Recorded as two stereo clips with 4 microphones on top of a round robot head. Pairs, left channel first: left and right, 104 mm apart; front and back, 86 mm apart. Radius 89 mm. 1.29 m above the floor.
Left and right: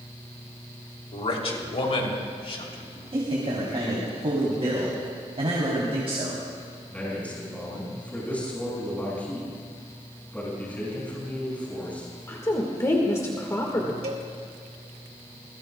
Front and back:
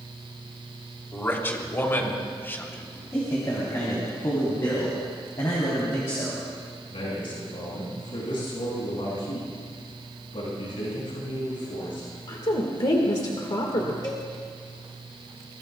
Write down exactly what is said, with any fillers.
Wretched woman, shouted he. They think I'm a kind of holy bill, and I let him think so. Nay, said Balin, for this sword will I keep, but it be taken from you with force. I don't think Mister Cropper would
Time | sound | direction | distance
1.1 | a man speaking | 65° left | 2.5 m
3.1 | a man speaking | 60° right | 3.5 m
6.9 | a man speaking | 15° left | 6.5 m
12.3 | a woman speaking | 30° left | 1.8 m
14.0 | a cowbell | 70° right | 2.5 m